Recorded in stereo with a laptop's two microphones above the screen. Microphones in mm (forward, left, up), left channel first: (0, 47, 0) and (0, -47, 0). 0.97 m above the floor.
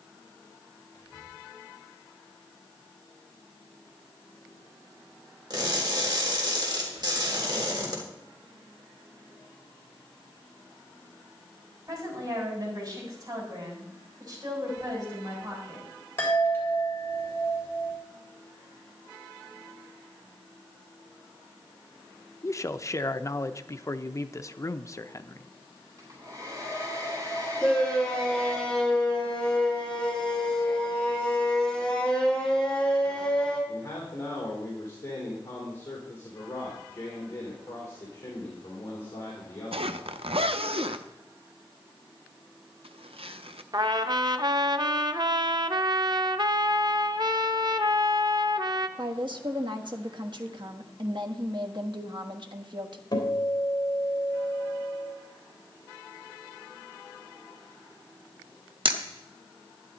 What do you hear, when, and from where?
0.9 s whispering: 40° left (ahead or behind), 8 m
5.5 s crushing: 45° right (ahead or behind), 3 m
11.9 s a woman speaking: 40° right (ahead or behind), 7 m
16.2 s a chime: 25° left (ahead or behind), 3.5 m
22.4 s a man speaking: 35° left (ahead or behind), 0.6 m
26.0 s a hair dryer: 40° right (ahead or behind), 8 m
27.6 s a shout: 10° left (ahead or behind), 2.5 m
33.7 s a man speaking: 30° left (ahead or behind), 3.5 m
39.7 s a zipper: 80° right, 0.6 m
43.7 s a trumpet: 45° right (ahead or behind), 0.5 m
49.0 s a woman speaking: 55° right (ahead or behind), 1.4 m
53.1 s a guitar: 50° left (ahead or behind), 3 m
58.9 s a camera shutter: 65° right (ahead or behind), 1.2 m